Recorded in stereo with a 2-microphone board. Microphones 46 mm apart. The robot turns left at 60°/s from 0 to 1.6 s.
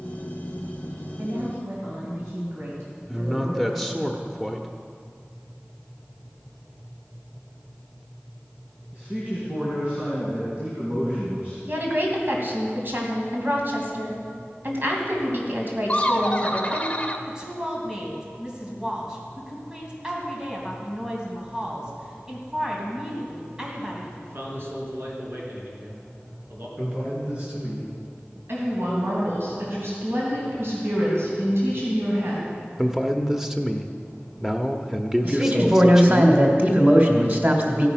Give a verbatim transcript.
I'm not that sort, quite. He had a great affection for Chatham and Rochester, and after he began to write stories for the printer, The two old maids, Missus Walsh, who complains every day about the noise in the halls, inquired immediately if anybody found this old light awakening in him. A lot confided this to me. Everyone marvels at your splendid perseverance in teaching your hand. Confide this to me now and give yourself Searching for no sign of that deep emotion which stops the beat.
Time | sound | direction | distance
1.2 | a woman speaking | 55° right (ahead or behind) | 3 m
3.1 | a man speaking | 5° right (ahead or behind) | 0.8 m
8.9 | a man speaking | 30° right (ahead or behind) | 3 m
11.7 | a woman speaking | 50° right (ahead or behind) | 2.5 m
15.9 | laughter | 30° left (ahead or behind) | 1.3 m
17.3 | a woman speaking | 15° right (ahead or behind) | 3 m
24.2 | a man speaking | 55° right (ahead or behind) | 4 m
26.8 | a man speaking | 25° right (ahead or behind) | 5 m
28.5 | a woman speaking | 65° right (ahead or behind) | 3 m
32.8 | a man speaking | 10° right (ahead or behind) | 0.8 m
35.2 | a man speaking | 45° right (ahead or behind) | 2 m